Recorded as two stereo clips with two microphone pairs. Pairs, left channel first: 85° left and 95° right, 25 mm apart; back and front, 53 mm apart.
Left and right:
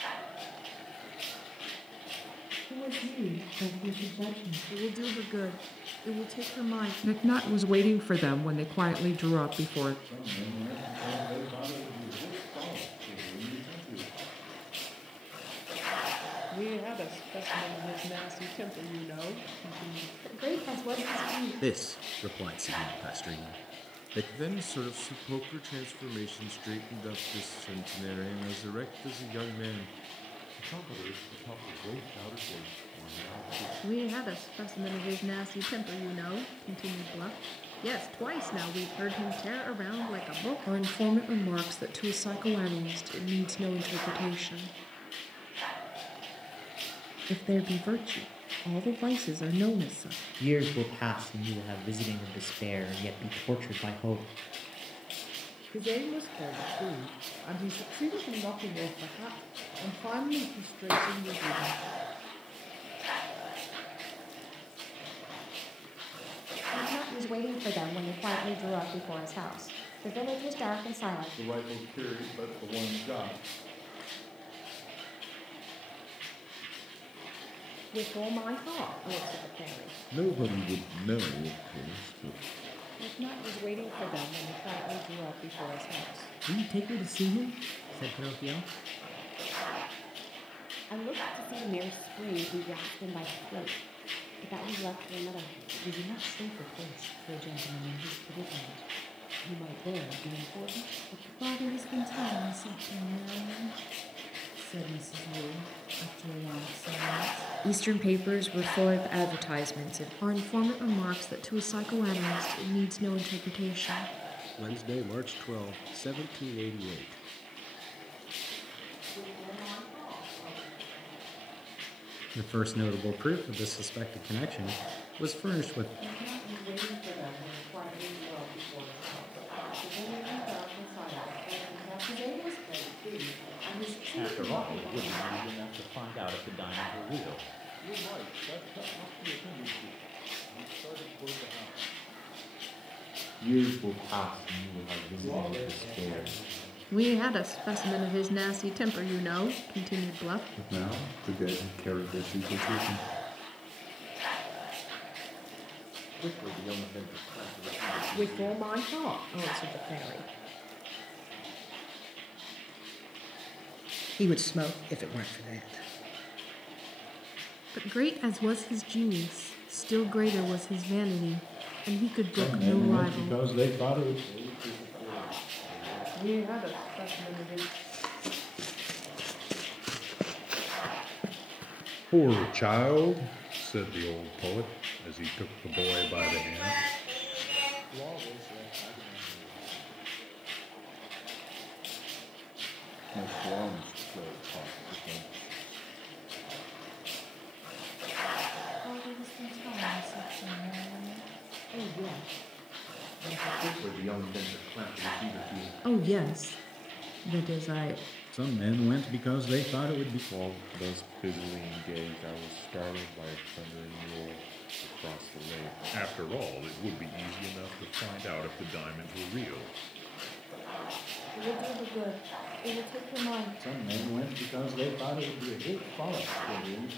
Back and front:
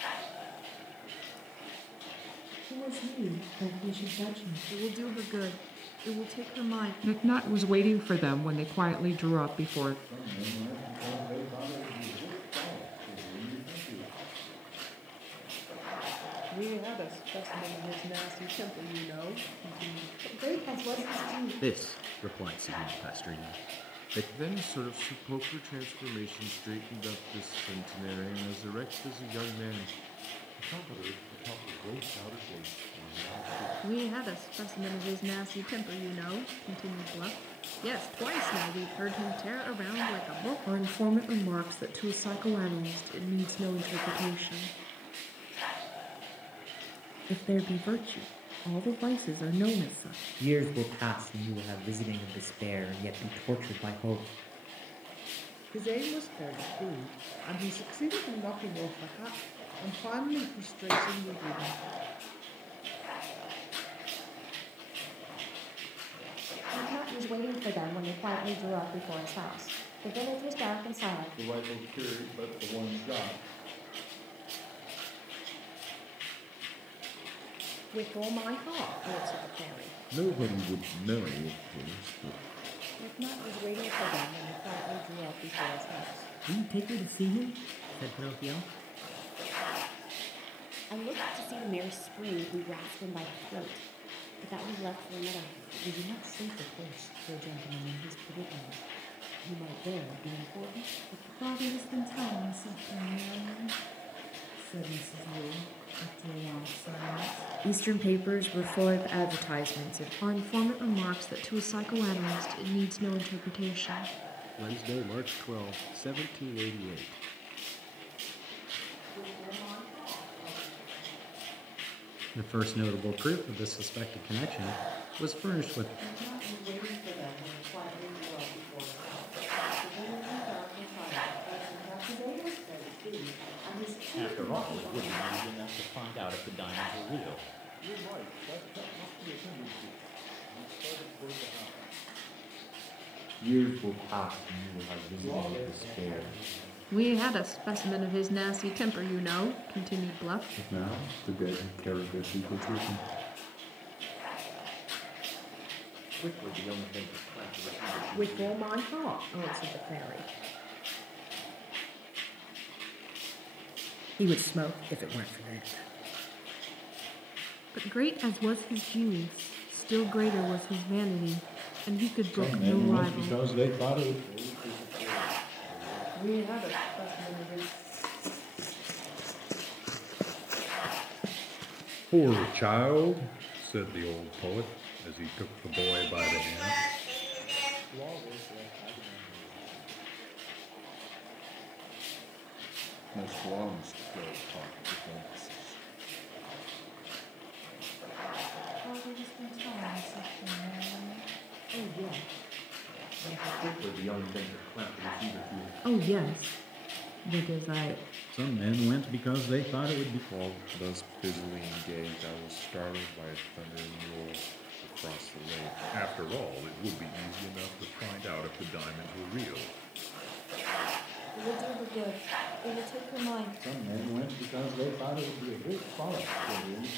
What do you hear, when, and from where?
2.7 s a woman speaking: 85° left, 4.5 m
4.7 s a woman speaking: 55° left, 1.3 m
7.0 s a woman speaking: 5° right, 1.0 m
10.1 s a man speaking: 45° right, 7 m
16.5 s a woman speaking: 5° right, 3 m
20.2 s a woman speaking: straight ahead, 5.5 m
21.6 s a man speaking: 150° right, 1.1 m
24.3 s a man speaking: 5° left, 1.2 m
30.6 s a man speaking: 60° left, 3.5 m
33.8 s a woman speaking: 105° left, 1.4 m
40.7 s a woman speaking: 20° right, 1.8 m
47.3 s a woman speaking: 135° right, 1.5 m
50.4 s a man speaking: 30° left, 2.5 m
55.7 s a woman speaking: 110° right, 3 m
60.9 s a clap: 110° right, 3 m
66.7 s a woman speaking: 5° left, 6 m
71.4 s a man speaking: 25° right, 6 m
77.9 s a man speaking: 85° left, 2.5 m
80.1 s a man speaking: 70° left, 1.8 m
83.0 s a woman speaking: 5° left, 3 m
86.5 s a man speaking: 155° right, 1.5 m
90.9 s a woman speaking: 90° left, 3.5 m
95.7 s a woman speaking: 25° left, 4 m
101.4 s a woman speaking: 170° left, 2.5 m
107.6 s a woman speaking: 170° left, 1.9 m
110.2 s a woman speaking: 120° left, 1.5 m
114.6 s a man speaking: 40° left, 1.2 m
119.1 s a man speaking: 25° right, 9 m
122.3 s a man speaking: 35° right, 1.4 m
126.0 s a woman speaking: 115° right, 8.5 m
132.1 s a woman speaking: 20° right, 9.5 m
134.2 s a man speaking: 85° right, 4 m
137.8 s a man speaking: 25° left, 5 m
143.4 s a man speaking: 60° left, 5 m
145.2 s a man speaking: 105° right, 9.5 m
146.9 s a woman speaking: 55° right, 1.5 m
150.6 s a man speaking: straight behind, 5.5 m
156.2 s a man speaking: 80° left, 4.5 m
158.2 s a man speaking: 15° right, 2.5 m
164.2 s a man speaking: 35° left, 1.6 m
167.7 s a woman speaking: 155° right, 1.2 m
172.3 s a man speaking: 110° left, 4 m
174.3 s a man speaking: 25° right, 5 m
176.2 s a woman speaking: 130° right, 7.5 m
177.7 s running footsteps: 140° left, 4 m; by 181.9 s 80° right, 2 m
182.1 s a man speaking: 45° left, 2 m
185.7 s singing: 85° right, 7 m
187.9 s a man speaking: 30° right, 4 m
193.1 s a man speaking: 85° left, 3.5 m
198.8 s a woman speaking: 175° left, 5 m
201.7 s a woman speaking: 70° left, 3 m
203.6 s a man speaking: 115° right, 7 m
205.8 s a woman speaking: 15° left, 1.9 m
208.3 s a man speaking: 130° left, 1.8 m
210.3 s a man speaking: 75° right, 2.5 m
215.9 s a man speaking: 25° right, 2 m
221.3 s a woman speaking: 95° right, 4 m
223.6 s a man speaking: 5° left, 5.5 m